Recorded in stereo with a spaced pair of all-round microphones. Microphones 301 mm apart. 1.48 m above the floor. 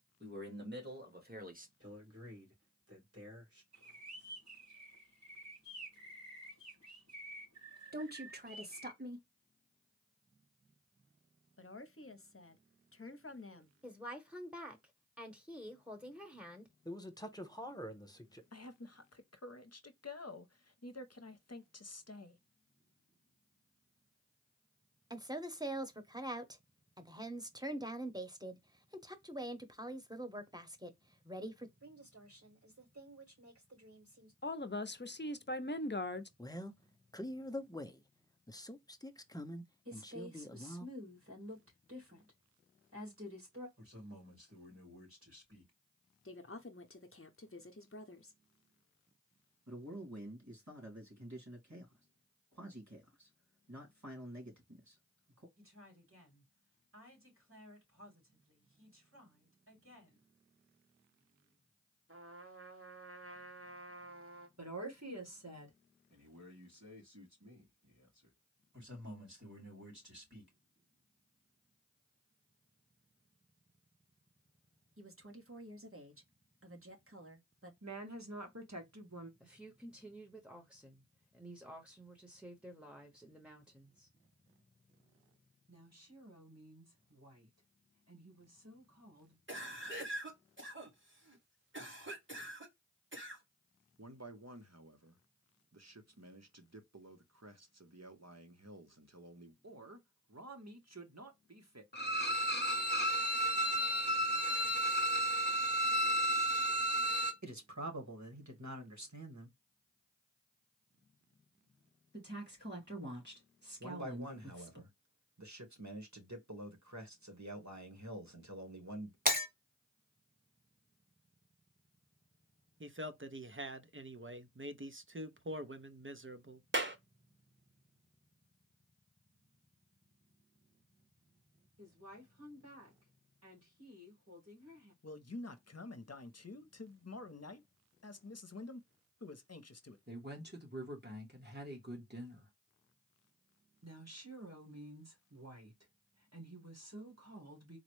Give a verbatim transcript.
We were in the middle of a fairly... Still agreed that there... Don't you try to stop me. But Orpheus said, turn from them. His wife hung back, and he, holding her hand... There was a touch of horror in the suggestion. I have not the courage to go. Neither can I think to stay. And so the sails were cut out, and the hens turned down and basted, and tucked away into Polly's little work-basket, ready for... Dream distortion is the thing which makes the dream seem... All of us were seized by men guards. Well, clear the way. The soap stick's coming, his and she'll be along... His face was smooth and looked different, as did his throat. For some moments there were no words to speak. David often went to the camp to visit his brothers. But a whirlwind is thought of as a condition of chaos, quasi-chaos, not final negativeness. He tried again. I declare it positively. He tried again. But Orpheus said, Anywhere you say suits me, he answered. For some moments there were no words to speak. He was twenty-four years of age, of a jet color, but... Man has not protected woman. A few continued with oxen, and these oxen were to save their lives in the mountains. Now Shiro means white, and he was so called... One by one, however, the ships managed to dip below the crests of the outlying hills until only... Or, raw meat should not be fit. It is probable that he did not understand them. The tax collector watched, scowling. One by one, however, the ships managed to dip below the crests of the outlying hills until only one... He felt that he had, anyway, made these two poor women miserable. His wife hung back, and he, holding her hand... Will you not come and dine too, tomorrow night? Asked Missus Wyndham, who was anxious to it. They went to the river bank and had a good dinner. Now Shiro means white, and he was so called be...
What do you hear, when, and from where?
0.2 s a man speaking: 40° right (ahead or behind), 2 m; by 1.7 s 30° right (ahead or behind), 0.7 m
1.8 s a man speaking: 55° right (ahead or behind), 2.5 m
3.7 s a bird: 65° right (ahead or behind), 2.5 m
7.9 s a woman speaking: 35° right (ahead or behind), 1.1 m
11.6 s a woman speaking: 50° left (ahead or behind), 0.6 m
13.8 s a woman speaking: 5° right (ahead or behind), 0.8 m
16.9 s a man speaking: 15° left (ahead or behind), 0.8 m
18.5 s a woman speaking: 60° left (ahead or behind), 0.7 m
25.1 s a woman speaking: 15° right (ahead or behind), 0.7 m
31.8 s a woman speaking: 55° right (ahead or behind), 2.5 m
34.4 s a woman speaking: 40° left (ahead or behind), 0.5 m
36.4 s a man speaking: 15° left (ahead or behind), 0.5 m
39.9 s a woman speaking: 50° right (ahead or behind), 2.5 m
43.8 s a man speaking: 50° right (ahead or behind), 2.5 m
46.2 s a woman speaking: 50° left (ahead or behind), 0.6 m
49.7 s a man speaking: 75° right (ahead or behind), 2.5 m
55.6 s a woman speaking: 50° right (ahead or behind), 3 m
62.1 s a trumpet: 50° right (ahead or behind), 1.1 m
64.6 s a woman speaking: 65° right (ahead or behind), 1.7 m
66.1 s a man speaking: 70° right (ahead or behind), 2.5 m
68.7 s a man speaking: 45° right (ahead or behind), 3 m
75.0 s a woman speaking: 50° right (ahead or behind), 1.0 m
77.8 s a woman speaking: 75° right (ahead or behind), 0.9 m
79.4 s a woman speaking: 5° right (ahead or behind), 0.8 m
85.7 s a woman speaking: 65° right (ahead or behind), 2 m
89.5 s a cough: 45° right (ahead or behind), 1.5 m
94.0 s a man speaking: 65° right (ahead or behind), 0.9 m
99.6 s a man speaking: 65° right (ahead or behind), 1.0 m
101.9 s a violin: 40° left (ahead or behind), 0.7 m
107.4 s a man speaking: 80° right, 1.2 m
112.1 s a woman speaking: 40° right (ahead or behind), 2 m
113.8 s a man speaking: 80° right, 1.3 m
119.2 s breaking glass: 30° right (ahead or behind), 1.4 m
122.8 s a man speaking: 45° right (ahead or behind), 0.5 m
126.7 s a clap: 45° right (ahead or behind), 0.7 m
131.8 s a woman speaking: 55° right (ahead or behind), 2.5 m
135.0 s a man speaking: 60° left (ahead or behind), 0.6 m
140.1 s a woman speaking: 35° right (ahead or behind), 1.1 m
143.8 s a woman speaking: 65° right (ahead or behind), 2.0 m